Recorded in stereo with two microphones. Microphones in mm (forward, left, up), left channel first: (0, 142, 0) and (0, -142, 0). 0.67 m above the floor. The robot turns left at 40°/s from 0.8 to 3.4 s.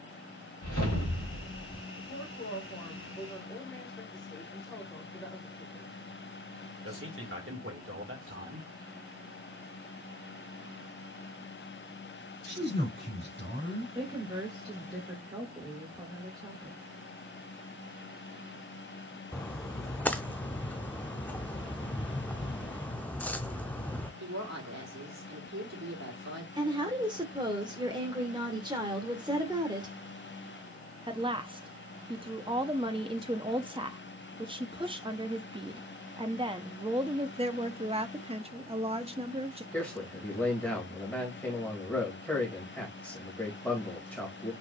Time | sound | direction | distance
0.6 | a whoosh | 65° left | 3 m
2.0 | a woman speaking | 60° left | 2.0 m
6.8 | a man speaking | 50° right (ahead or behind) | 2 m
12.4 | a man speaking | 35° right (ahead or behind) | 4 m
13.9 | a woman speaking | 15° right (ahead or behind) | 2 m
19.3 | a splash | 5° left (ahead or behind) | 0.6 m
24.2 | a woman speaking | 65° right (ahead or behind) | 2 m
26.6 | a woman speaking | 15° right (ahead or behind) | 1.7 m
31.1 | a woman speaking | 20° right (ahead or behind) | 0.5 m
37.4 | a woman speaking | 20° right (ahead or behind) | 0.8 m
39.7 | a man speaking | 5° left (ahead or behind) | 2.5 m